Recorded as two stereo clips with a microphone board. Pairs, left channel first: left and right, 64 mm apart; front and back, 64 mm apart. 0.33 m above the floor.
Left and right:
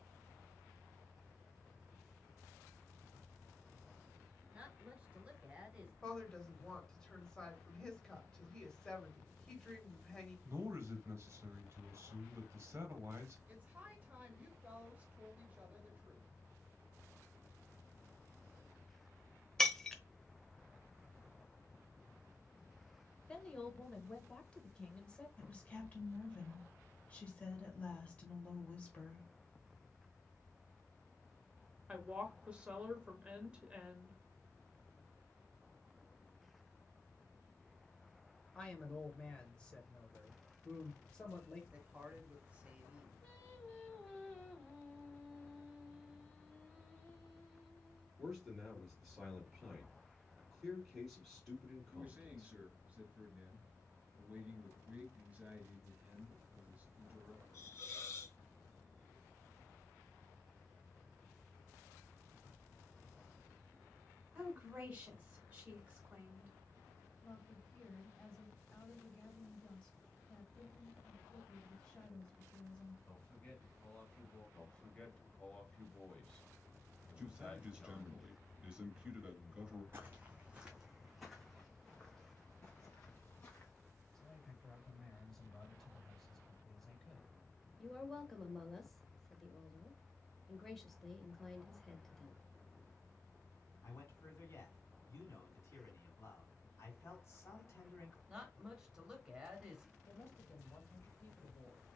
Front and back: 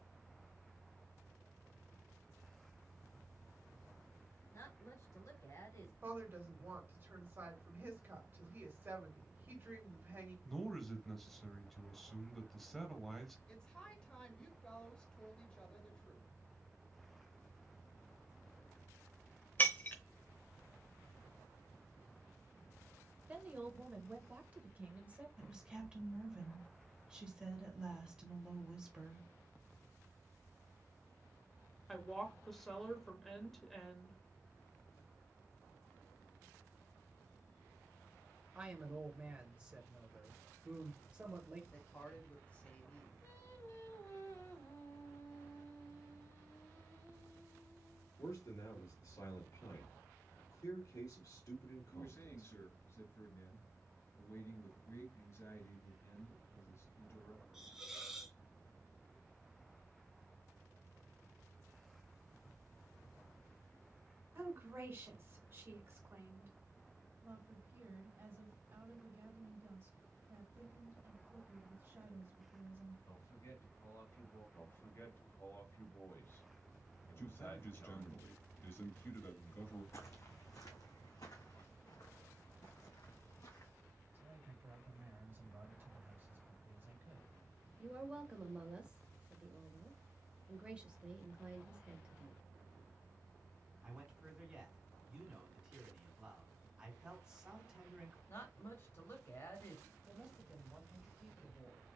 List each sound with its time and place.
4.5 s a woman speaking: 25° right, 2.5 m
6.0 s a woman speaking: 160° left, 1.7 m
10.4 s a man speaking: 85° right, 1.2 m
13.5 s a woman speaking: 60° right, 1.0 m
19.6 s breaking glass: 15° left, 0.7 m
23.3 s a woman speaking: 145° left, 0.9 m
25.4 s a woman speaking: 120° left, 1.5 m
31.9 s a woman speaking: 75° right, 0.9 m
38.5 s a man speaking: 135° left, 0.9 m
41.7 s a man speaking: 45° right, 1.2 m
43.2 s singing: 10° left, 2.5 m
48.2 s a man speaking: straight ahead, 2 m
51.9 s a man speaking: 25° right, 2 m
57.5 s a hiss: 100° left, 1.0 m
64.3 s a woman speaking: 150° right, 1.4 m
67.2 s a woman speaking: 150° left, 1.9 m
73.1 s a man speaking: 25° left, 2.5 m
74.5 s a man speaking: 20° left, 1.3 m
77.2 s a man speaking: 25° right, 1.2 m
79.9 s footsteps: 35° right, 1.0 m; by 83.7 s 30° left, 2 m
84.1 s a man speaking: 175° left, 1.7 m
87.8 s a woman speaking: 170° left, 1.0 m
93.8 s a man speaking: 105° left, 2 m
98.3 s a woman speaking: 15° right, 1.8 m
100.1 s a woman speaking: 105° left, 1.7 m